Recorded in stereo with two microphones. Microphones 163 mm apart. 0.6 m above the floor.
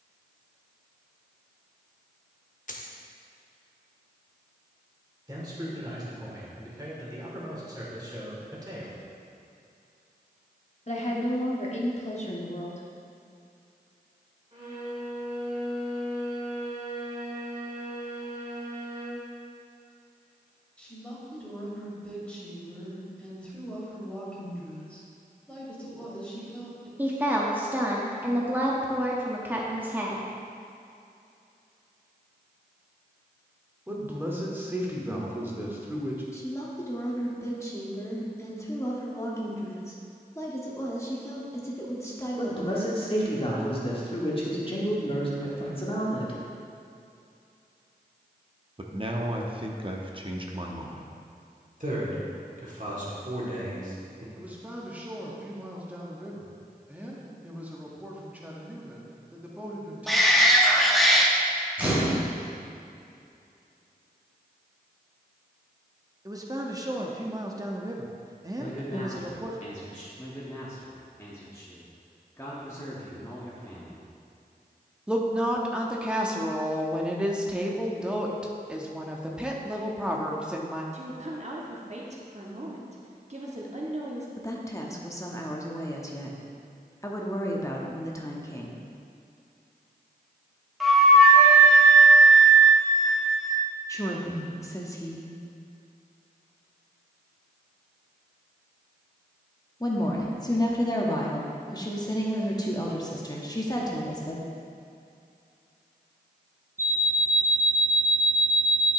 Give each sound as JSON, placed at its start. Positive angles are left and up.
{"t": 2.7, "sound": "a dropped coin", "side_deg": 55, "distance_m": 0.7}
{"t": 5.3, "sound": "a man speaking", "side_deg": -25, "distance_m": 2.0}
{"t": 10.9, "sound": "a woman speaking", "side_deg": 45, "distance_m": 1.2}
{"t": 14.5, "sound": "a violin", "side_deg": -35, "distance_m": 2.5}
{"t": 20.8, "sound": "a woman speaking", "side_deg": 5, "distance_m": 2.5}
{"t": 27.0, "sound": "a woman speaking", "side_deg": -10, "distance_m": 1.0}
{"t": 33.9, "sound": "a man speaking", "side_deg": -15, "distance_m": 1.3}
{"t": 36.3, "sound": "a woman speaking", "side_deg": 20, "distance_m": 1.2}
{"t": 42.4, "sound": "a man speaking", "side_deg": 35, "distance_m": 1.5}
{"t": 48.8, "sound": "a man speaking", "side_deg": -35, "distance_m": 0.7}
{"t": 51.8, "sound": "a man speaking", "side_deg": -55, "distance_m": 1.9}
{"t": 54.4, "sound": "a man speaking", "side_deg": -10, "distance_m": 1.0}
{"t": 60.1, "sound": "a shout", "side_deg": 0, "distance_m": 0.6}
{"t": 61.8, "sound": "a camera shutter", "side_deg": -10, "distance_m": 2.0}
{"t": 66.2, "sound": "a man speaking", "side_deg": -20, "distance_m": 0.6}
{"t": 68.6, "sound": "a man speaking", "side_deg": 50, "distance_m": 2.0}
{"t": 70.2, "sound": "a man speaking", "side_deg": 15, "distance_m": 1.1}
{"t": 75.1, "sound": "a woman speaking", "side_deg": -5, "distance_m": 0.8}
{"t": 80.9, "sound": "a woman speaking", "side_deg": -45, "distance_m": 0.9}
{"t": 84.4, "sound": "a woman speaking", "side_deg": 20, "distance_m": 0.8}
{"t": 90.8, "sound": "a flute", "side_deg": 0, "distance_m": 0.9}
{"t": 93.9, "sound": "a woman speaking", "side_deg": 20, "distance_m": 0.7}
{"t": 99.8, "sound": "a woman speaking", "side_deg": 25, "distance_m": 0.9}
{"t": 106.8, "sound": "an alarm clock", "side_deg": -15, "distance_m": 2.0}